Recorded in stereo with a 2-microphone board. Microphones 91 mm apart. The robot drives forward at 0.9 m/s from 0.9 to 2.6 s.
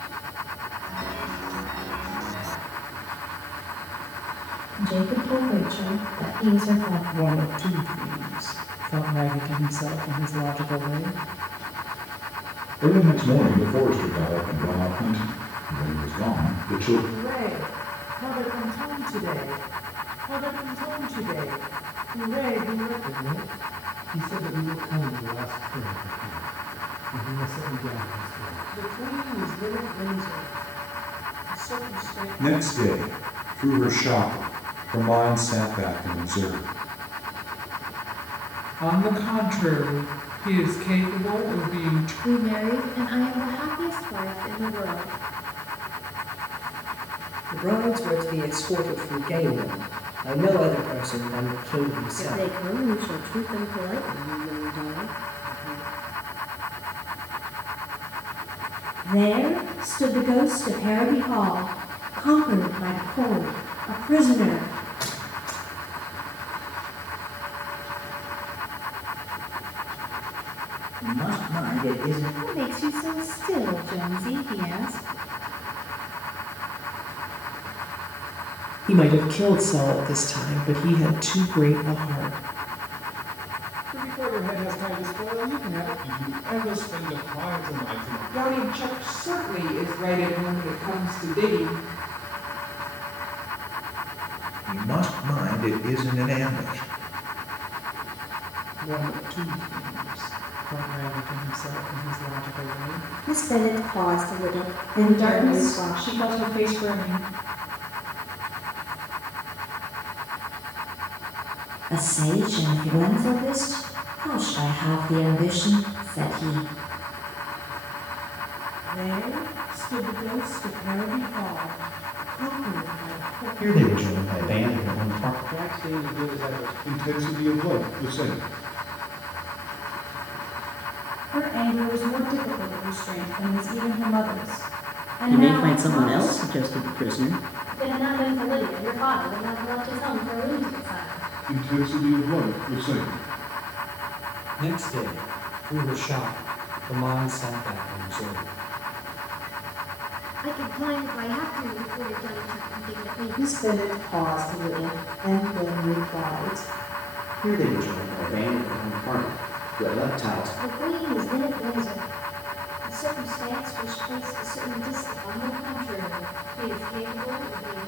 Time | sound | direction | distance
4.8 | a woman speaking | 40° right (ahead or behind) | 3.5 m
7.1 | a woman speaking | 35° left (ahead or behind) | 1.8 m
12.8 | a man speaking | 15° left (ahead or behind) | 2 m
17.1 | a woman speaking | 45° right (ahead or behind) | 2.5 m
23.0 | a man speaking | 10° left (ahead or behind) | 3 m
28.7 | a woman speaking | 35° left (ahead or behind) | 2.0 m
32.4 | a man speaking | 35° left (ahead or behind) | 1.7 m
38.8 | a woman speaking | 5° left (ahead or behind) | 1.9 m
42.2 | a woman speaking | 5° left (ahead or behind) | 1.5 m
47.5 | a man speaking | 5° right (ahead or behind) | 2 m
52.2 | a woman speaking | 20° right (ahead or behind) | 1.2 m
59.0 | a woman speaking | 35° left (ahead or behind) | 1.4 m
65.0 | a squeak | 50° left (ahead or behind) | 3.5 m
71.0 | a man speaking | 35° right (ahead or behind) | 2.5 m
72.4 | a woman speaking | 20° right (ahead or behind) | 1.5 m
78.9 | a woman speaking | 5° left (ahead or behind) | 1.7 m
83.9 | a man speaking | 35° right (ahead or behind) | 1.4 m
86.0 | a man speaking | 15° right (ahead or behind) | 2.5 m
88.3 | a woman speaking | 20° right (ahead or behind) | 2.5 m
94.7 | a man speaking | centre (ahead or behind) | 1.9 m
98.8 | a woman speaking | 10° left (ahead or behind) | 1.5 m
103.3 | a woman speaking | 45° left (ahead or behind) | 1.6 m
105.0 | a woman speaking | 50° left (ahead or behind) | 2.5 m
111.9 | a woman speaking | 30° right (ahead or behind) | 2 m
118.8 | a woman speaking | 30° left (ahead or behind) | 1.5 m
123.6 | a man speaking | 15° left (ahead or behind) | 2.5 m
125.4 | a man speaking | 60° right (ahead or behind) | 3 m
126.8 | a man speaking | 55° left (ahead or behind) | 2 m
131.3 | a woman speaking | 45° left (ahead or behind) | 3 m
135.3 | a woman speaking | 20° right (ahead or behind) | 1.1 m
137.7 | a woman speaking | 40° left (ahead or behind) | 3.5 m
141.5 | a man speaking | 20° right (ahead or behind) | 2.5 m
144.6 | a man speaking | 5° right (ahead or behind) | 2.5 m
150.4 | a woman speaking | 15° left (ahead or behind) | 1.2 m
153.4 | a woman speaking | 40° left (ahead or behind) | 2.0 m
157.4 | a man speaking | 65° left (ahead or behind) | 3.5 m
160.6 | a woman speaking | 40° left (ahead or behind) | 2 m
165.2 | a woman speaking | 30° right (ahead or behind) | 3 m